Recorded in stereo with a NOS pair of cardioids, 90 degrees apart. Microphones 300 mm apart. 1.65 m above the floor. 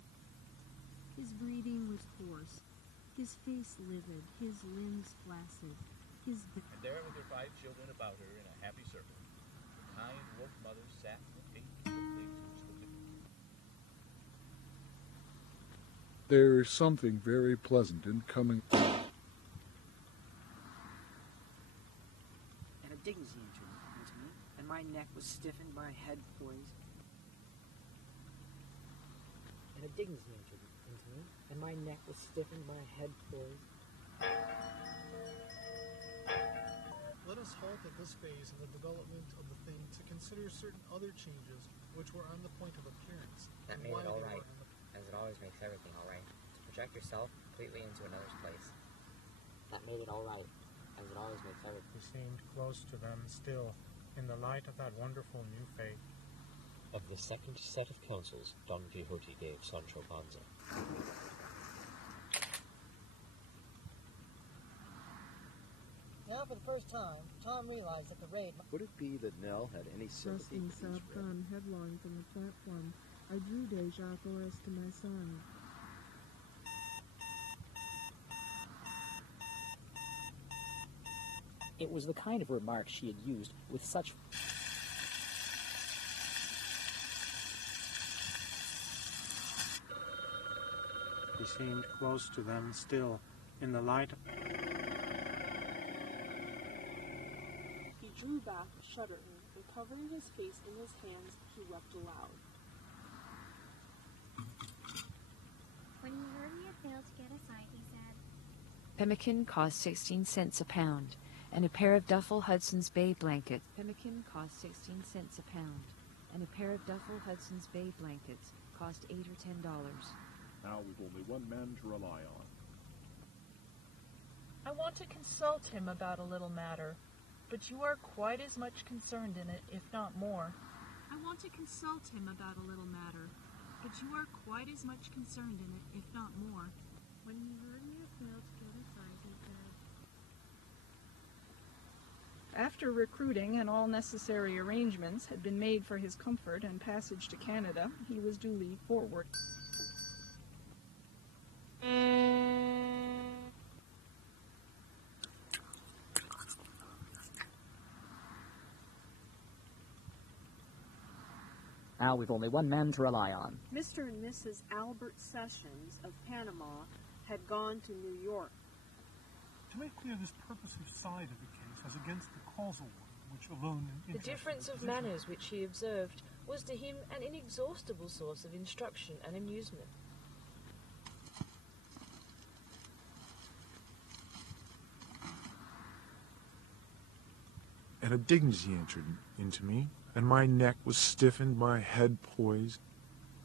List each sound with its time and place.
1.2 s a woman speaking: 55° left
6.7 s a man speaking: 35° right
11.9 s a guitar: 55° left
16.3 s a man speaking: 40° left
18.7 s a door slam: 20° right
22.8 s a man speaking: 65° right
29.8 s a man speaking: 25° right
34.2 s a chime: 40° left
37.2 s a man speaking: 50° right
43.7 s a man speaking: 35° right
49.7 s a man speaking: 15° left
51.9 s a man speaking: 45° left
56.9 s a man speaking: 20° right
60.6 s a splash: 55° left
62.3 s a camera shutter: 5° right
66.3 s a man speaking: 20° right
68.7 s a man speaking: 30° left
70.2 s a woman speaking: 60° left
76.7 s an alarm clock: 50° left
81.8 s a man speaking: 20° left
84.3 s frying: 50° left
89.9 s a phone ringing: 35° right
91.4 s a man speaking: 55° left
94.2 s dishes clattering: 30° left
98.0 s a woman speaking: 20° right
104.4 s a rattle: 45° left
106.0 s a woman speaking: 55° right
109.0 s a woman speaking: 65° left
113.8 s a woman speaking: 55° right
120.6 s a man speaking: 50° left
124.7 s a woman speaking: 5° right
131.1 s a woman speaking: 65° left
137.2 s a woman speaking: 65° left
142.5 s a woman speaking: 50° left
149.3 s a doorbell: 5° left
151.8 s a violin: 65° right
155.2 s chewing: 10° right
162.0 s a man speaking: 10° left
163.7 s a woman speaking: 10° left
169.7 s a man speaking: 5° right
174.1 s a woman speaking: straight ahead
181.1 s a drawer: 70° right
188.0 s a man speaking: 55° right